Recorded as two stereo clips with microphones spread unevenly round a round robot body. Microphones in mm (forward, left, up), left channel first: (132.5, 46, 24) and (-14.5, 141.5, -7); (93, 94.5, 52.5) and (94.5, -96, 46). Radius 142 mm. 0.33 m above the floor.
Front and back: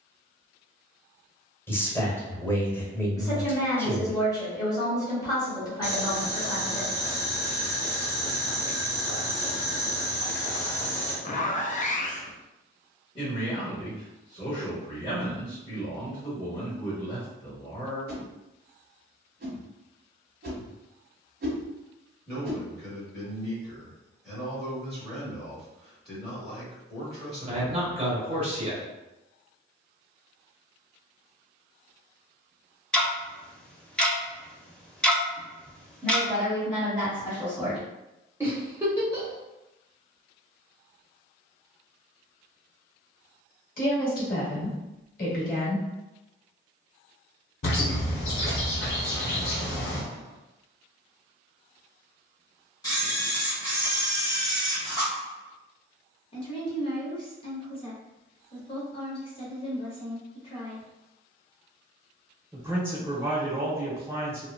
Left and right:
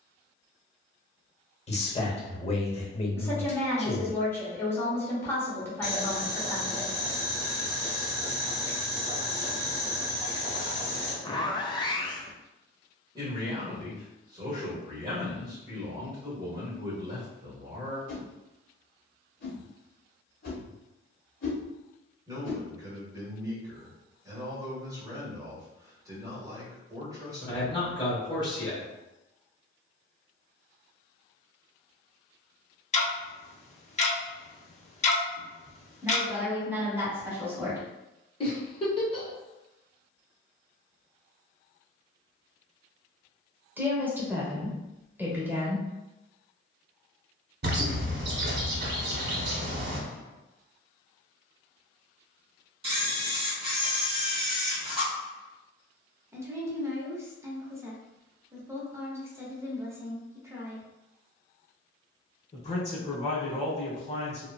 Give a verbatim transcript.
He spat in a way that made me Such want a to man as kill his him. lordship, it was almost impossible to find a moment for classes. In reality, social preeminence belonged to the woman who had left the large. No one could have been meeker, and although Miss Randolph did not like or trust But I have not got a horse yet. No, brother, we've none of that special sort. Dear Mister Bevan, it began. Entering into Marius and Cosette, with both arms extended in blessing, he cried, The prince had provided all the appliances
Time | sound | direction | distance
1.7 | a man speaking | 50° left | 1.1 m
3.1 | a woman speaking | 30° left | 1.3 m
5.8 | boiling | 55° right | 1.3 m
11.2 | a zipper | 20° left | 0.6 m
13.2 | a man speaking | 85° right | 1.3 m
18.1 | a whoosh | 140° left | 1.1 m
22.3 | a man speaking | 140° right | 1.2 m
27.4 | a man speaking | 150° left | 1.2 m
32.9 | ticking | 60° left | 0.8 m
36.0 | a woman speaking | 155° right | 1.2 m
38.4 | a giggle | 115° left | 1.0 m
43.8 | a woman speaking | 15° right | 1.2 m
47.6 | a bird | 55° right | 0.8 m
52.8 | a camera shutter | 105° right | 1.2 m
56.3 | a woman speaking | 50° right | 0.9 m
62.5 | a man speaking | 105° left | 0.9 m